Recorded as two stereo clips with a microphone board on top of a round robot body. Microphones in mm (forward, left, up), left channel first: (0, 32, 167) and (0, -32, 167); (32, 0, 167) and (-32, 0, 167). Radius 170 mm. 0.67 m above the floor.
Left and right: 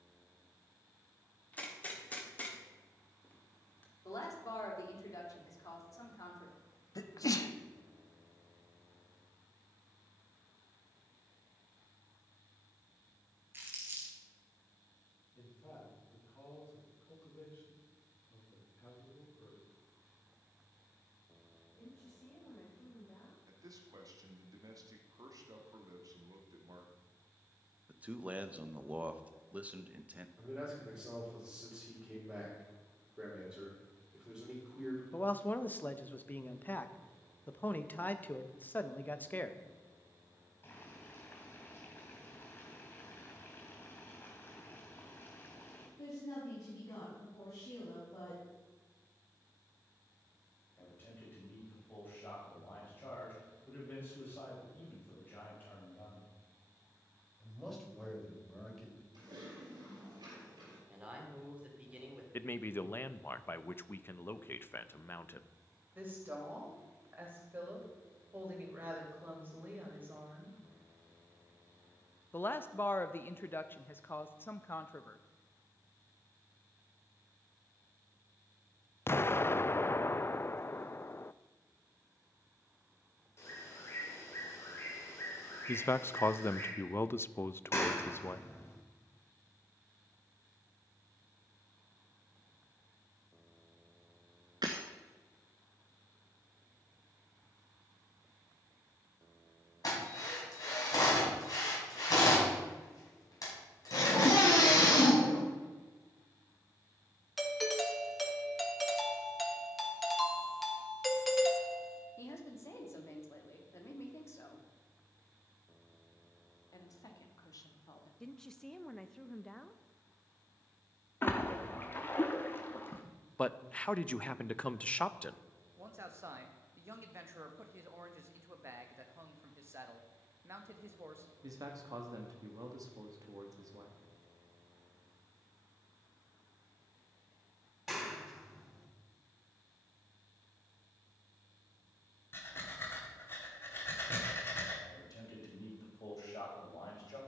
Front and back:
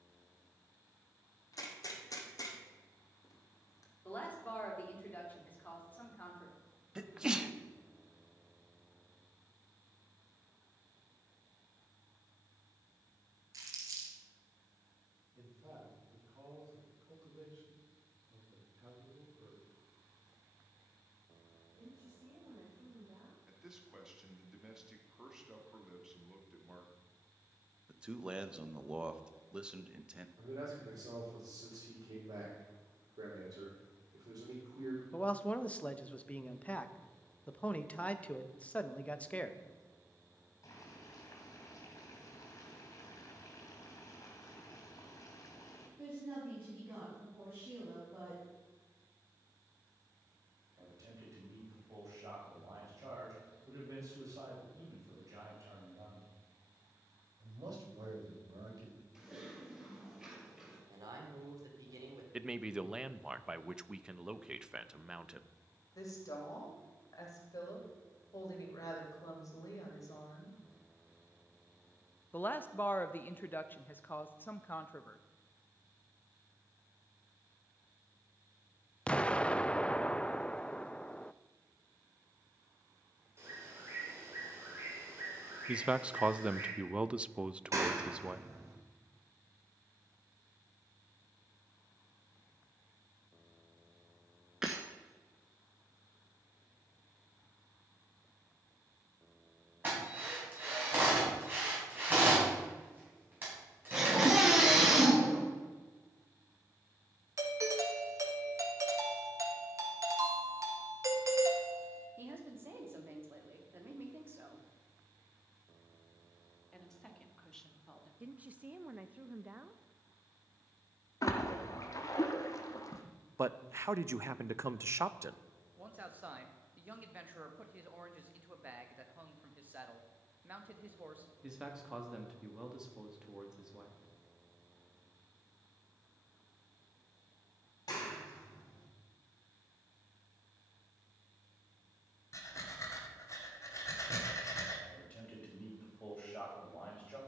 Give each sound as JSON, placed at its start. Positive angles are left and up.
{"t": 1.5, "sound": "a gunshot", "azimuth_deg": 25, "distance_m": 1.9}
{"t": 4.0, "sound": "a woman speaking", "azimuth_deg": 65, "distance_m": 3.0}
{"t": 7.0, "sound": "a sneeze", "azimuth_deg": 105, "distance_m": 1.3}
{"t": 13.5, "sound": "crumpling", "azimuth_deg": -150, "distance_m": 2.5}
{"t": 15.3, "sound": "a man speaking", "azimuth_deg": 150, "distance_m": 6.0}
{"t": 21.8, "sound": "a woman speaking", "azimuth_deg": 150, "distance_m": 5.0}
{"t": 23.5, "sound": "a man speaking", "azimuth_deg": -100, "distance_m": 2.0}
{"t": 27.9, "sound": "a man speaking", "azimuth_deg": -125, "distance_m": 1.0}
{"t": 30.4, "sound": "a man speaking", "azimuth_deg": -175, "distance_m": 3.0}
{"t": 35.1, "sound": "a man speaking", "azimuth_deg": 55, "distance_m": 1.1}
{"t": 40.6, "sound": "boiling", "azimuth_deg": 35, "distance_m": 3.0}
{"t": 46.0, "sound": "a woman speaking", "azimuth_deg": 120, "distance_m": 5.0}
{"t": 50.8, "sound": "a man speaking", "azimuth_deg": 150, "distance_m": 5.0}
{"t": 57.4, "sound": "a man speaking", "azimuth_deg": 175, "distance_m": 4.0}
{"t": 59.1, "sound": "typing on a keyboard", "azimuth_deg": -95, "distance_m": 4.0}
{"t": 60.9, "sound": "a man speaking", "azimuth_deg": -160, "distance_m": 2.5}
{"t": 62.3, "sound": "a man speaking", "azimuth_deg": 110, "distance_m": 0.8}
{"t": 66.0, "sound": "a woman speaking", "azimuth_deg": -30, "distance_m": 3.0}
{"t": 72.3, "sound": "a woman speaking", "azimuth_deg": 45, "distance_m": 0.6}
{"t": 79.1, "sound": "an explosion", "azimuth_deg": 65, "distance_m": 0.5}
{"t": 83.4, "sound": "a bird", "azimuth_deg": 135, "distance_m": 4.0}
{"t": 85.7, "sound": "a man speaking", "azimuth_deg": 115, "distance_m": 0.6}
{"t": 87.7, "sound": "a clap", "azimuth_deg": 140, "distance_m": 2.0}
{"t": 94.6, "sound": "breaking glass", "azimuth_deg": -100, "distance_m": 0.6}
{"t": 99.8, "sound": "a drill", "azimuth_deg": 120, "distance_m": 5.5}
{"t": 103.9, "sound": "a scream", "azimuth_deg": 100, "distance_m": 6.5}
{"t": 107.4, "sound": "a doorbell", "azimuth_deg": 180, "distance_m": 2.0}
{"t": 112.2, "sound": "a woman speaking", "azimuth_deg": 130, "distance_m": 2.5}
{"t": 116.7, "sound": "a woman speaking", "azimuth_deg": 80, "distance_m": 1.9}
{"t": 118.2, "sound": "a woman speaking", "azimuth_deg": 160, "distance_m": 0.8}
{"t": 121.2, "sound": "a splash", "azimuth_deg": 35, "distance_m": 1.0}
{"t": 123.4, "sound": "a man speaking", "azimuth_deg": 155, "distance_m": 0.6}
{"t": 125.8, "sound": "a man speaking", "azimuth_deg": -120, "distance_m": 1.5}
{"t": 131.4, "sound": "a man speaking", "azimuth_deg": -100, "distance_m": 1.4}
{"t": 137.9, "sound": "a clap", "azimuth_deg": -5, "distance_m": 3.5}
{"t": 142.3, "sound": "breathing", "azimuth_deg": 35, "distance_m": 2.0}
{"t": 144.9, "sound": "a man speaking", "azimuth_deg": 80, "distance_m": 3.5}